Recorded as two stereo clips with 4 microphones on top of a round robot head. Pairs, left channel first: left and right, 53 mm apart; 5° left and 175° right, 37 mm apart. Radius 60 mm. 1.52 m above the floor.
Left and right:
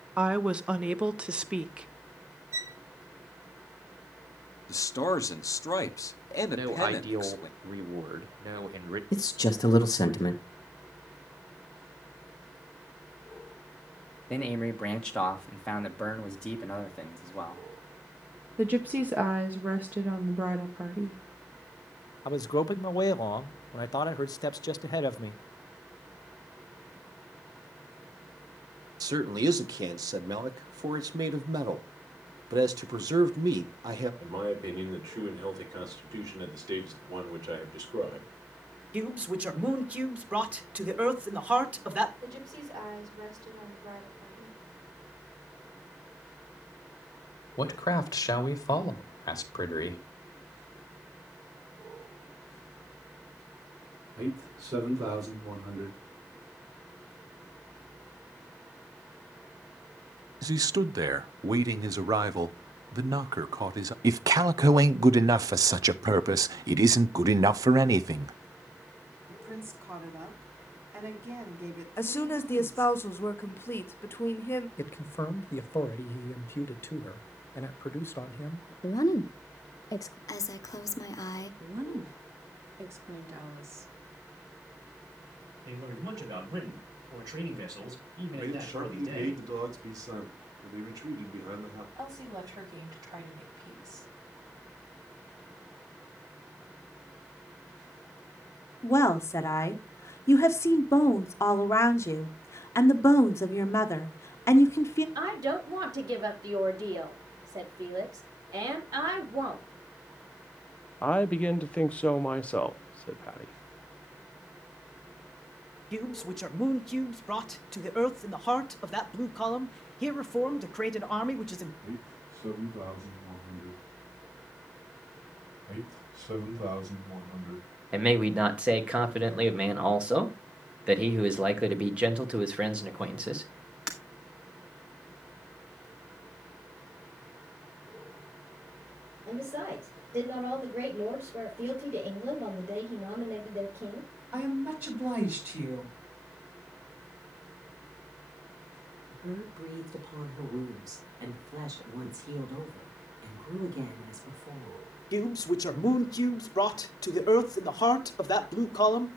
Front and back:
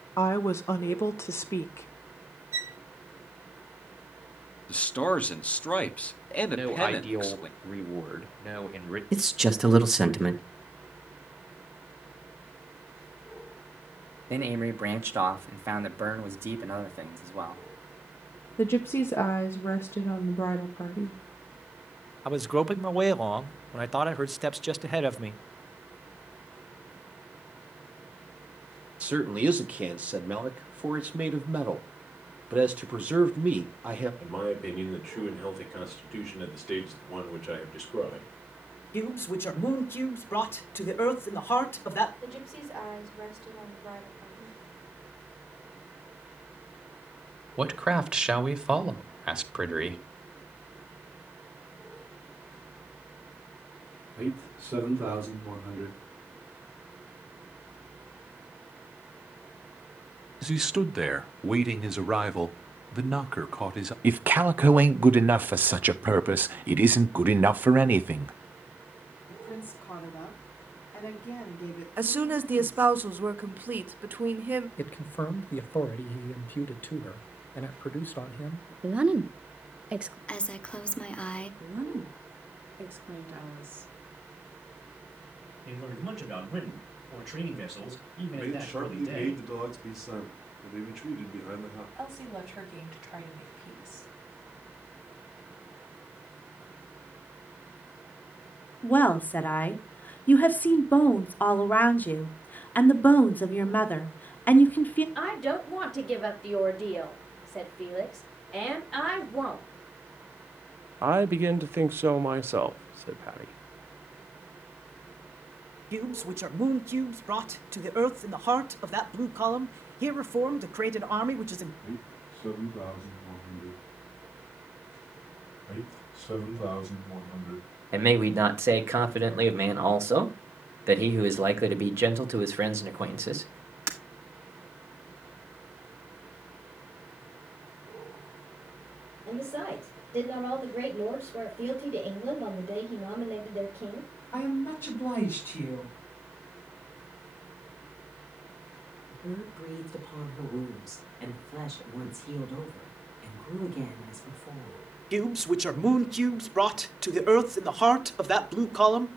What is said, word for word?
I was unable to speak. The stars and stripes, and the no pennant. Ideal reward. No enrich. It's just a little sentiment. Then Amory branched off and found that Byrne was deep in other things as well. The gypsy's eyes rested on the bridal party. I was groping my way along when I thought I heard steps just ahead of me. It certainly is a can, said Malik, for it's made of metal. But as to preserved meat, I have... In my opinion, the true and healthy constitution of the state is the one which I have described. Cubes which are moon cubes brought to the earth in the heart of that... The gypsy's eyes rested on the bridal party. What craft shall we follow? Asked Pryderi. Height, seven thousand one hundred. As he stood there, waiting his arrival, the knocker caught his eye. If calico ain't good enough for such a purpose, it isn't good enough for anything. The prince caught it up, and again gave it... As soon as the espousals were complete between him... It confirmed the authority he imputed to her, and it produced on him... Running! Ex As I closed my eye... Running! Exclaimed Alice. They learned much about Britain, or training vessels, even at that early day. Made the dogs be silent, and they retreated behind the house. Elsie left her game to try to make peace. Well, said I, you have seen bones all around you, and the bones of your mother, and you can feel... I don't want to give up the ordeal, said Felix, and I won't. I begin to think so myself, said Patty. Cubes which are moon cubes brought to the earth in the heart of that blue column, here reformed to create an army which is in... Height, seven thousand one hundred. Height, seven thousand one hundred. And may we not say confidently of man also, that he who is likely to be gentle to his friends and acquaintances, and besides, did not all the great lords swear fealty to England on the day he nominated their king? I am much obliged to you. Bird breathed upon her wounds, and flesh at once healed over, and grew again as before. Cubes which are moon cubes brought to the earth in the heart of that blue column,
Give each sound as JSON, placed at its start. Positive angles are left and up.
{"t": 0.2, "sound": "a woman speaking", "azimuth_deg": -20, "distance_m": 0.7}
{"t": 2.5, "sound": "a violin", "azimuth_deg": -140, "distance_m": 0.5}
{"t": 4.7, "sound": "a man speaking", "azimuth_deg": 60, "distance_m": 0.7}
{"t": 6.5, "sound": "a man speaking", "azimuth_deg": -95, "distance_m": 1.1}
{"t": 9.1, "sound": "a man speaking", "azimuth_deg": 100, "distance_m": 0.8}
{"t": 14.3, "sound": "a man speaking", "azimuth_deg": 170, "distance_m": 1.2}
{"t": 18.6, "sound": "a woman speaking", "azimuth_deg": -30, "distance_m": 1.0}
{"t": 22.2, "sound": "a man speaking", "azimuth_deg": 95, "distance_m": 0.6}
{"t": 29.0, "sound": "a man speaking", "azimuth_deg": -110, "distance_m": 1.1}
{"t": 34.2, "sound": "a man speaking", "azimuth_deg": -85, "distance_m": 4.5}
{"t": 38.9, "sound": "a man speaking", "azimuth_deg": -25, "distance_m": 2.0}
{"t": 42.2, "sound": "a woman speaking", "azimuth_deg": -95, "distance_m": 8.5}
{"t": 47.6, "sound": "a man speaking", "azimuth_deg": 115, "distance_m": 1.4}
{"t": 54.2, "sound": "a man speaking", "azimuth_deg": -115, "distance_m": 6.0}
{"t": 60.4, "sound": "a man speaking", "azimuth_deg": -95, "distance_m": 0.8}
{"t": 64.0, "sound": "a man speaking", "azimuth_deg": -120, "distance_m": 0.5}
{"t": 69.3, "sound": "a woman speaking", "azimuth_deg": -45, "distance_m": 3.5}
{"t": 72.0, "sound": "a woman speaking", "azimuth_deg": 145, "distance_m": 0.9}
{"t": 74.8, "sound": "a man speaking", "azimuth_deg": 40, "distance_m": 1.0}
{"t": 78.8, "sound": "a woman speaking", "azimuth_deg": 120, "distance_m": 0.7}
{"t": 80.3, "sound": "a woman speaking", "azimuth_deg": 65, "distance_m": 0.8}
{"t": 81.6, "sound": "a woman speaking", "azimuth_deg": -135, "distance_m": 2.5}
{"t": 85.7, "sound": "a man speaking", "azimuth_deg": -90, "distance_m": 6.5}
{"t": 88.3, "sound": "a man speaking", "azimuth_deg": -90, "distance_m": 4.0}
{"t": 92.0, "sound": "a woman speaking", "azimuth_deg": -95, "distance_m": 8.5}
{"t": 98.8, "sound": "a woman speaking", "azimuth_deg": 50, "distance_m": 0.9}
{"t": 105.2, "sound": "a woman speaking", "azimuth_deg": -85, "distance_m": 4.0}
{"t": 111.0, "sound": "a woman speaking", "azimuth_deg": 160, "distance_m": 0.6}
{"t": 115.9, "sound": "a man speaking", "azimuth_deg": 175, "distance_m": 1.1}
{"t": 121.8, "sound": "a man speaking", "azimuth_deg": -65, "distance_m": 2.5}
{"t": 125.7, "sound": "a man speaking", "azimuth_deg": -95, "distance_m": 8.5}
{"t": 127.9, "sound": "a man speaking", "azimuth_deg": -165, "distance_m": 1.3}
{"t": 133.9, "sound": "breaking glass", "azimuth_deg": -175, "distance_m": 1.3}
{"t": 139.3, "sound": "a woman speaking", "azimuth_deg": -145, "distance_m": 6.0}
{"t": 144.3, "sound": "a woman speaking", "azimuth_deg": -40, "distance_m": 5.0}
{"t": 149.1, "sound": "a woman speaking", "azimuth_deg": -80, "distance_m": 3.0}
{"t": 155.1, "sound": "a man speaking", "azimuth_deg": 105, "distance_m": 1.3}